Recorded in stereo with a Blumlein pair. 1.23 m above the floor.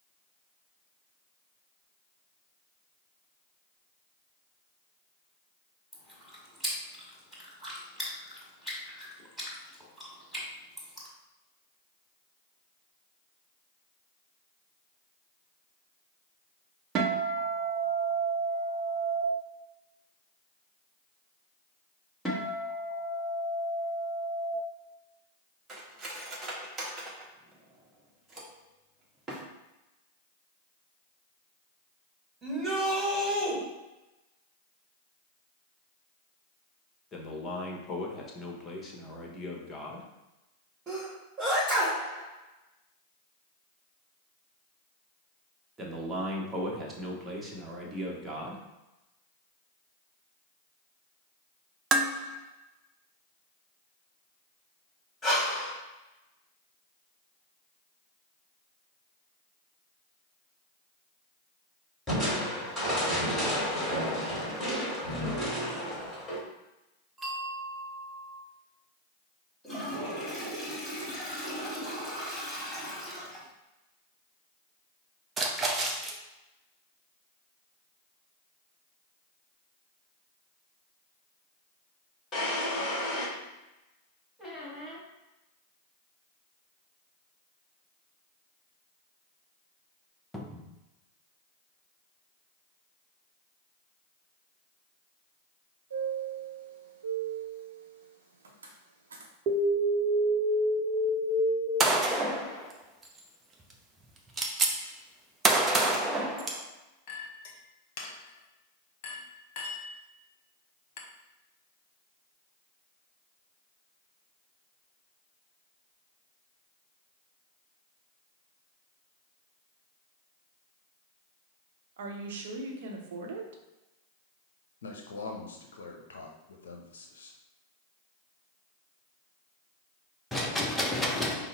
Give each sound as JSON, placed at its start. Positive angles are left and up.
{"t": 5.9, "sound": "chewing", "azimuth_deg": 0, "distance_m": 2.0}
{"t": 16.9, "sound": "a guitar", "azimuth_deg": -30, "distance_m": 0.8}
{"t": 22.2, "sound": "a guitar", "azimuth_deg": 5, "distance_m": 1.4}
{"t": 25.7, "sound": "cutlery clinking", "azimuth_deg": -20, "distance_m": 1.1}
{"t": 32.4, "sound": "a shout", "azimuth_deg": -15, "distance_m": 1.9}
{"t": 37.1, "sound": "a man speaking", "azimuth_deg": 20, "distance_m": 1.2}
{"t": 40.9, "sound": "a sneeze", "azimuth_deg": -25, "distance_m": 1.3}
{"t": 45.8, "sound": "a man speaking", "azimuth_deg": -15, "distance_m": 1.2}
{"t": 51.9, "sound": "dishes clattering", "azimuth_deg": -30, "distance_m": 0.6}
{"t": 55.2, "sound": "breathing", "azimuth_deg": 10, "distance_m": 1.9}
{"t": 62.1, "sound": "crushing", "azimuth_deg": 5, "distance_m": 1.8}
{"t": 67.2, "sound": "a bell", "azimuth_deg": -15, "distance_m": 0.8}
{"t": 69.6, "sound": "a toilet flushing", "azimuth_deg": 5, "distance_m": 1.9}
{"t": 75.4, "sound": "a splash", "azimuth_deg": -15, "distance_m": 0.7}
{"t": 82.3, "sound": "a drawer", "azimuth_deg": 25, "distance_m": 1.7}
{"t": 84.4, "sound": "a squeak", "azimuth_deg": 5, "distance_m": 1.4}
{"t": 90.3, "sound": "a cupboard door", "azimuth_deg": 5, "distance_m": 0.6}
{"t": 95.9, "sound": "a chime", "azimuth_deg": -65, "distance_m": 0.7}
{"t": 99.5, "sound": "an alarm", "azimuth_deg": -35, "distance_m": 1.0}
{"t": 101.8, "sound": "a gunshot", "azimuth_deg": -20, "distance_m": 0.7}
{"t": 107.1, "sound": "a clink", "azimuth_deg": 45, "distance_m": 1.0}
{"t": 122.0, "sound": "a woman speaking", "azimuth_deg": -55, "distance_m": 0.8}
{"t": 124.8, "sound": "a man speaking", "azimuth_deg": 65, "distance_m": 0.6}
{"t": 130.3, "sound": "a rattle", "azimuth_deg": 0, "distance_m": 0.7}